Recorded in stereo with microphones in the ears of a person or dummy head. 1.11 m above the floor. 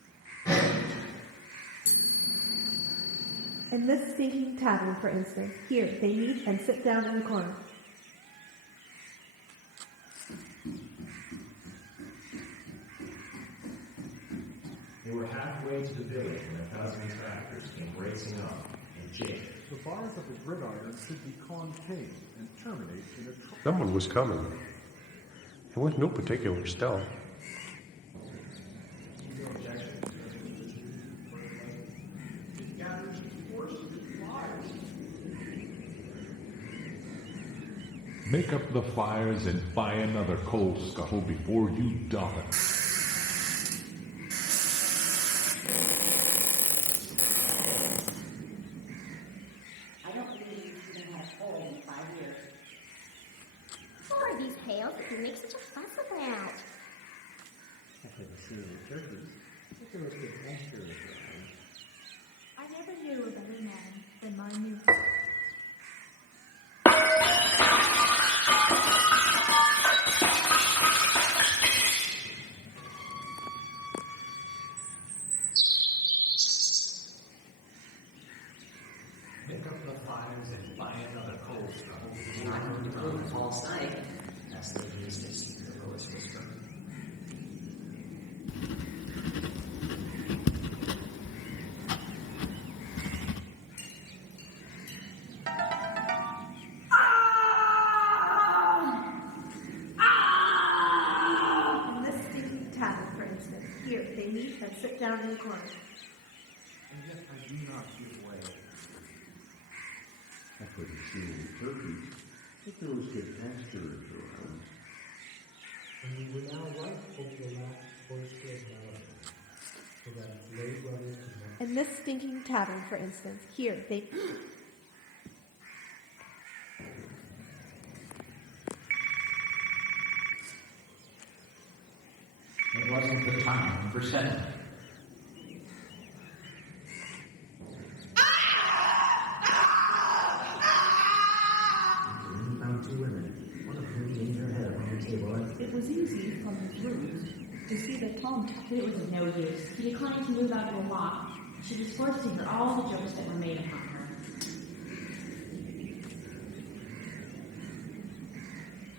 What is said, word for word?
In this stinking tavern, for instance, here they meet and sit down in the corner. They were halfway to the village when a thousand trackers came racing up, and Jake. The bars of the gridiron should be concave and terminate in a... Tr- Someone was coming, and with no particular stealth. Make up the fires and buy another coal scuttle before you doff it. I don't believe you've been had coal in five years. Who are these pails that you make such a fuss about? After the scene of the turkeys, if there was good pasture with them. I never knew a better man than my new. Pick up the fires and buy another coal scuttle. I'm going to go on a false night. That's the reason the lowest whisper. Here, they meet and sit down in the corner. And yet I do not give way. I couldn't see any turkeys, but there was good pasture around. And we were now right over the last forest-fed mountain, so that low level could... In this stinking tavern, for instance, here, they... It wasn't the time for sentiment. He found two women, one of whom leaned her head on the table. It was easy from his rooms to see that Tom t- it was of no use. He declined to move out of the lot. She was forced to hear all the jokes that were made upon her.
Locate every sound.
0.5 s breathing: 15° left (ahead or behind), 4.5 m
1.9 s a chime: 45° left (ahead or behind), 6 m
3.7 s a woman speaking: 45° right (ahead or behind), 0.6 m
10.3 s running footsteps: 75° left (ahead or behind), 6.5 m; by 14.8 s 70° left (ahead or behind), 11 m
15.0 s a man speaking: 60° left (ahead or behind), 6.5 m
19.7 s a man speaking: 15° left (ahead or behind), 1.1 m
23.6 s a man speaking: 5° left (ahead or behind), 0.8 m
29.2 s a man speaking: 40° left (ahead or behind), 4 m
32.6 s a woman speaking: 50° left (ahead or behind), 4.5 m
38.2 s a man speaking: 5° left (ahead or behind), 0.7 m
42.5 s a squeak: 75° right (ahead or behind), 0.6 m
45.6 s crushing: 10° left (ahead or behind), 0.6 m
50.0 s a woman speaking: 50° right (ahead or behind), 1.7 m
54.1 s a woman speaking: 80° left, 1.0 m
58.0 s a man speaking: 45° left (ahead or behind), 1.2 m
62.6 s a woman speaking: 65° left (ahead or behind), 1.0 m
64.9 s a piano: 20° right (ahead or behind), 0.6 m
66.8 s breaking glass: 10° left (ahead or behind), 1.0 m
72.8 s a violin: 30° left (ahead or behind), 3 m
74.8 s a bird: 65° right (ahead or behind), 0.9 m
79.4 s a man speaking: 75° left (ahead or behind), 4.5 m
82.2 s a man speaking: 60° left (ahead or behind), 4 m
88.5 s writing: 65° left (ahead or behind), 0.5 m
93.8 s a clink: 60° left (ahead or behind), 3 m
95.5 s a ringtone: 45° right (ahead or behind), 1.2 m
96.9 s a scream: 70° left (ahead or behind), 1.8 m
101.9 s a woman speaking: 50° left (ahead or behind), 1.5 m
106.9 s a man speaking: 65° right (ahead or behind), 1.7 m
110.6 s a man speaking: 40° left (ahead or behind), 1.5 m
116.0 s a man speaking: 10° right (ahead or behind), 3.5 m
121.6 s a woman speaking: 25° left (ahead or behind), 0.5 m
124.1 s a gasp: 55° right (ahead or behind), 1.1 m
128.9 s a phone ringing: 55° right (ahead or behind), 0.5 m
132.7 s a man speaking: 25° right (ahead or behind), 3 m
138.2 s a scream: 40° right (ahead or behind), 1.4 m
142.1 s a man speaking: 10° right (ahead or behind), 2.5 m
145.6 s a woman speaking: 40° right (ahead or behind), 1.2 m
148.7 s a woman speaking: 60° left (ahead or behind), 1.8 m
154.4 s cutlery clinking: 70° left (ahead or behind), 0.9 m